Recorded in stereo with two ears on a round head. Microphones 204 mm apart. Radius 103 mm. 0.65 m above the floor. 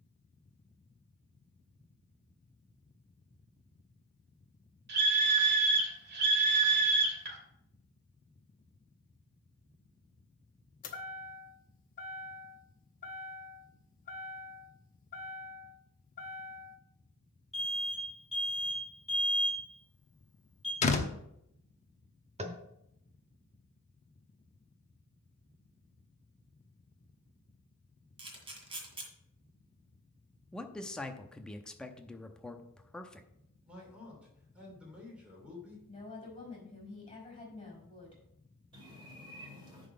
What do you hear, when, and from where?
4.9 s a scream: 45° right (ahead or behind), 1.7 m
10.8 s a chime: 35° left (ahead or behind), 0.9 m
17.5 s an alarm: centre (ahead or behind), 4.5 m
20.8 s a door slam: 30° left (ahead or behind), 0.9 m
22.4 s tapping: 30° right (ahead or behind), 1.0 m
28.2 s a camera shutter: 25° right (ahead or behind), 2 m
30.5 s a man speaking: 5° left (ahead or behind), 0.7 m
33.7 s a man speaking: 5° right (ahead or behind), 2.5 m
35.9 s a woman speaking: 20° left (ahead or behind), 4.5 m
38.7 s a bird: 20° right (ahead or behind), 1.9 m